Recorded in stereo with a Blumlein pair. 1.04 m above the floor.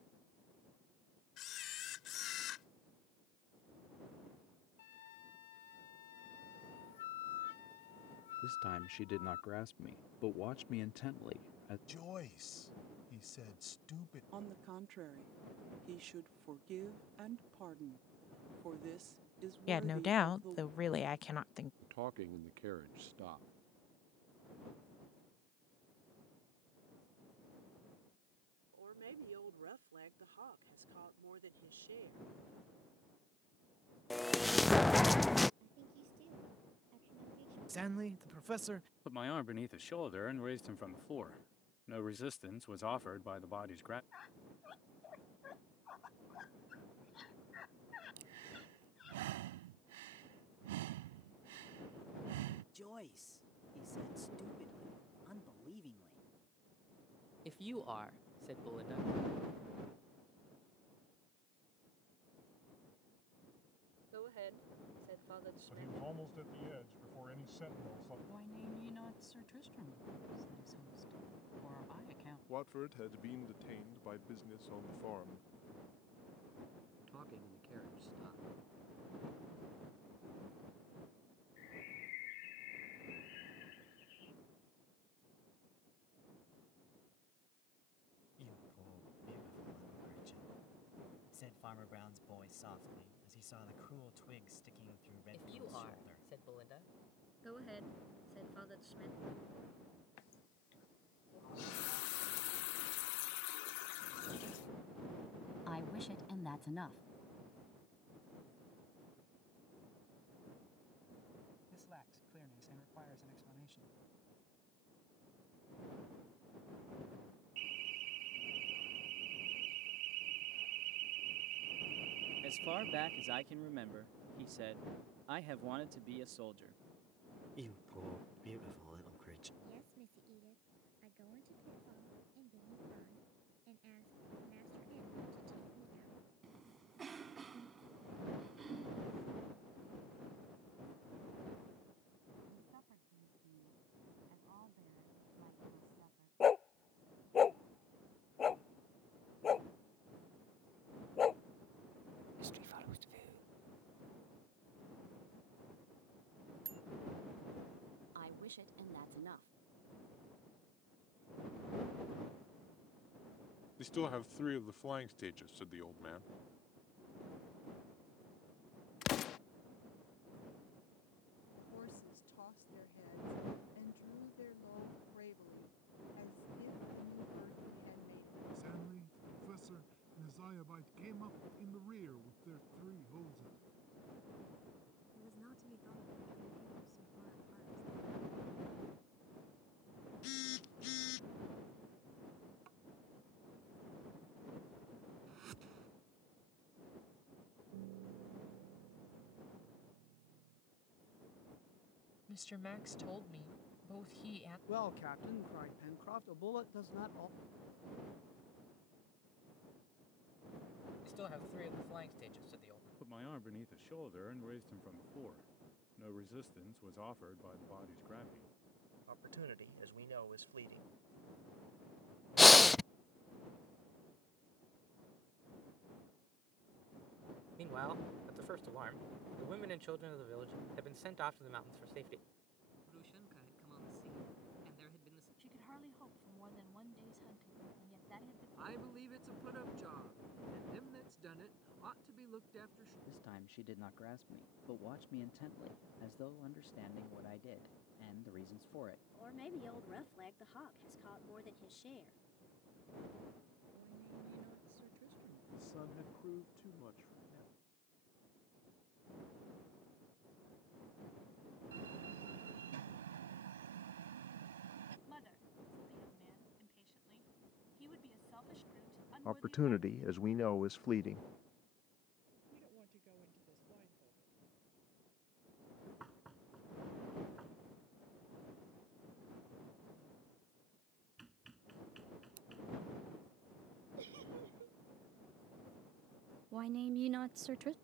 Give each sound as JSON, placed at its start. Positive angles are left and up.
{"t": 1.4, "sound": "a camera shutter", "azimuth_deg": 35}
{"t": 4.8, "sound": "a flute", "azimuth_deg": 55}
{"t": 8.4, "sound": "a man speaking", "azimuth_deg": 40}
{"t": 11.9, "sound": "a man speaking", "azimuth_deg": 30}
{"t": 14.3, "sound": "a woman speaking", "azimuth_deg": -35}
{"t": 19.7, "sound": "a woman speaking", "azimuth_deg": 25}
{"t": 21.8, "sound": "a man speaking", "azimuth_deg": -50}
{"t": 28.7, "sound": "a woman speaking", "azimuth_deg": -70}
{"t": 34.1, "sound": "an explosion", "azimuth_deg": 5}
{"t": 35.6, "sound": "a woman speaking", "azimuth_deg": -45}
{"t": 37.7, "sound": "a man speaking", "azimuth_deg": -15}
{"t": 39.0, "sound": "a man speaking", "azimuth_deg": 20}
{"t": 44.1, "sound": "a squeak", "azimuth_deg": 25}
{"t": 48.2, "sound": "breathing", "azimuth_deg": -55}
{"t": 52.7, "sound": "a man speaking", "azimuth_deg": 5}
{"t": 57.5, "sound": "a man speaking", "azimuth_deg": -5}
{"t": 64.1, "sound": "a woman speaking", "azimuth_deg": -60}
{"t": 65.7, "sound": "a man speaking", "azimuth_deg": 0}
{"t": 68.3, "sound": "a woman speaking", "azimuth_deg": 10}
{"t": 72.5, "sound": "a man speaking", "azimuth_deg": 35}
{"t": 77.0, "sound": "a man speaking", "azimuth_deg": -20}
{"t": 81.6, "sound": "a bird", "azimuth_deg": 45}
{"t": 88.4, "sound": "a man speaking", "azimuth_deg": 40}
{"t": 95.3, "sound": "a man speaking", "azimuth_deg": 40}
{"t": 97.4, "sound": "a woman speaking", "azimuth_deg": -5}
{"t": 100.2, "sound": "a running tap", "azimuth_deg": 45}
{"t": 105.7, "sound": "a woman speaking", "azimuth_deg": 5}
{"t": 111.7, "sound": "a man speaking", "azimuth_deg": 0}
{"t": 117.6, "sound": "an alarm", "azimuth_deg": -40}
{"t": 122.4, "sound": "a man speaking", "azimuth_deg": -45}
{"t": 127.6, "sound": "a man speaking", "azimuth_deg": -10}
{"t": 129.6, "sound": "a woman speaking", "azimuth_deg": -40}
{"t": 136.4, "sound": "a cough", "azimuth_deg": -20}
{"t": 142.5, "sound": "a woman speaking", "azimuth_deg": -55}
{"t": 146.4, "sound": "a dog barking", "azimuth_deg": 20}
{"t": 152.4, "sound": "whispering", "azimuth_deg": -55}
{"t": 156.7, "sound": "a bicycle bell", "azimuth_deg": -20}
{"t": 158.2, "sound": "a woman speaking", "azimuth_deg": -65}
{"t": 163.8, "sound": "a man speaking", "azimuth_deg": 20}
{"t": 169.0, "sound": "an explosion", "azimuth_deg": 30}
{"t": 171.6, "sound": "a woman speaking", "azimuth_deg": 65}
{"t": 178.5, "sound": "a man speaking", "azimuth_deg": -25}
{"t": 185.2, "sound": "a woman speaking", "azimuth_deg": 0}
{"t": 190.2, "sound": "a phone buzzing", "azimuth_deg": 45}
{"t": 192.7, "sound": "tapping", "azimuth_deg": -35}
{"t": 195.3, "sound": "a whoosh", "azimuth_deg": -30}
{"t": 197.7, "sound": "a piano", "azimuth_deg": -50}
{"t": 202.3, "sound": "a woman speaking", "azimuth_deg": 15}
{"t": 204.7, "sound": "a man speaking", "azimuth_deg": 55}
{"t": 211.0, "sound": "a man speaking", "azimuth_deg": 25}
{"t": 213.0, "sound": "a man speaking", "azimuth_deg": 5}
{"t": 219.1, "sound": "a man speaking", "azimuth_deg": -70}
{"t": 222.4, "sound": "breathing", "azimuth_deg": 10}
{"t": 227.6, "sound": "a man speaking", "azimuth_deg": -35}
{"t": 232.9, "sound": "a man speaking", "azimuth_deg": -20}
{"t": 235.4, "sound": "a woman speaking", "azimuth_deg": -5}
{"t": 238.6, "sound": "a woman speaking", "azimuth_deg": -25}
{"t": 243.1, "sound": "a man speaking", "azimuth_deg": 45}
{"t": 249.1, "sound": "a woman speaking", "azimuth_deg": 20}
{"t": 253.7, "sound": "a woman speaking", "azimuth_deg": -55}
{"t": 255.5, "sound": "a woman speaking", "azimuth_deg": 45}
{"t": 261.7, "sound": "a door slam", "azimuth_deg": -65}
{"t": 265.1, "sound": "a woman speaking", "azimuth_deg": 0}
{"t": 269.2, "sound": "a man speaking", "azimuth_deg": 25}
{"t": 272.5, "sound": "a woman speaking", "azimuth_deg": -40}
{"t": 276.0, "sound": "knocking", "azimuth_deg": -10}
{"t": 282.4, "sound": "scissors", "azimuth_deg": -50}
{"t": 284.0, "sound": "a giggle", "azimuth_deg": -65}
{"t": 286.5, "sound": "a woman speaking", "azimuth_deg": -35}